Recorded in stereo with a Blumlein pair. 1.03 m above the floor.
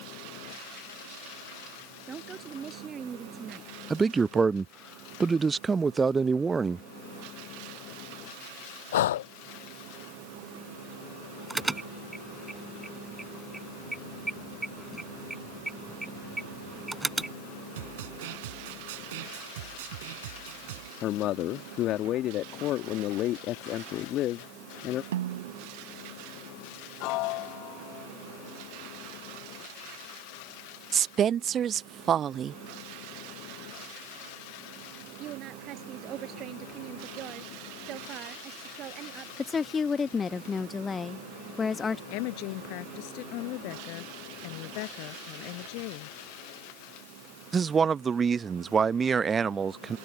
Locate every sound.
2.1 s a woman speaking: 20° right; by 3.7 s 15° right
3.9 s a man speaking: 10° right
8.9 s breathing: 60° left
11.5 s an alarm: 5° right
17.8 s a snare drum: 55° right
21.0 s a man speaking: 35° left
25.1 s a snare drum: 60° right
27.0 s a piano: 40° left
30.9 s a woman speaking: 25° right
35.2 s a woman speaking: 35° right
39.4 s a woman speaking: 20° left
42.1 s a woman speaking: 45° left
47.5 s a man speaking: 15° right